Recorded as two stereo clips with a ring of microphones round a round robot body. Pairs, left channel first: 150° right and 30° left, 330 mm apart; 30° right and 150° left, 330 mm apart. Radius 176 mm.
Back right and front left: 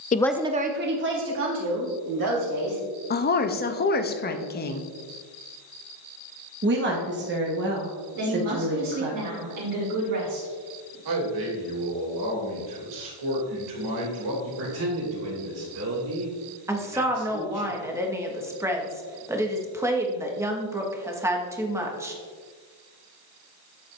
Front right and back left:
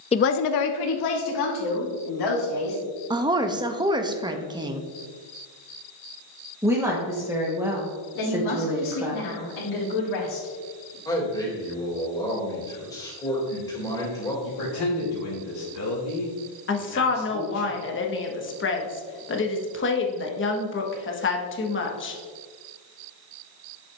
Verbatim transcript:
It wasn't a very pretty place to come to in those days. "A horse, a horse!" cried the king. "We like this very well," Then you said must go to Julius sleep Cloud. now and get a good rest. I beg you will allow me to escort you to my You dwelling. pretended to invisibility, I and now saw no sleep wine at any of the spreads, but it is plain that young Brooke has had too much.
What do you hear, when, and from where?
0.1 s a woman speaking: 95° right, 0.5 m; by 2.8 s 20° right, 3.5 m
3.1 s a woman speaking: 145° right, 0.7 m
6.6 s a woman speaking: 70° left, 1.2 m
8.2 s a woman speaking: 10° right, 2.5 m
11.1 s a man speaking: 50° left, 2.5 m
14.4 s a man speaking: 15° right, 2.0 m
16.7 s a woman speaking: 45° right, 1.2 m